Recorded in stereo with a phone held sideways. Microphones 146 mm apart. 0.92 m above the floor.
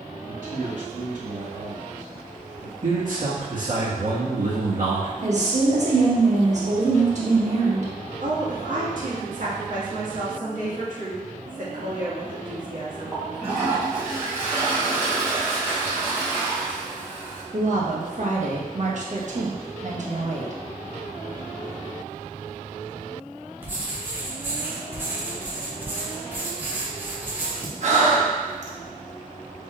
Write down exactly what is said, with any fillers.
tears flew to my eyes. You had stopped beside one little knot. As soon as a young man is old enough to be married. Oh, if I too could sacrifice myself someday for truth, said Kolya with enthusiasm. Bulava, Friday, March thirteenth, nineteen oh eight.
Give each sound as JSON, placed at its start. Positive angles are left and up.
{"t": 0.3, "sound": "a man speaking", "side_deg": -60, "distance_m": 1.1}
{"t": 2.8, "sound": "a man speaking", "side_deg": -65, "distance_m": 1.2}
{"t": 5.2, "sound": "a woman speaking", "side_deg": -55, "distance_m": 1.3}
{"t": 8.2, "sound": "a woman speaking", "side_deg": -65, "distance_m": 1.5}
{"t": 13.1, "sound": "a toilet flushing", "side_deg": -15, "distance_m": 1.4}
{"t": 17.5, "sound": "a woman speaking", "side_deg": -55, "distance_m": 0.9}
{"t": 23.6, "sound": "writing", "side_deg": -15, "distance_m": 1.0}
{"t": 27.8, "sound": "breathing", "side_deg": -50, "distance_m": 0.8}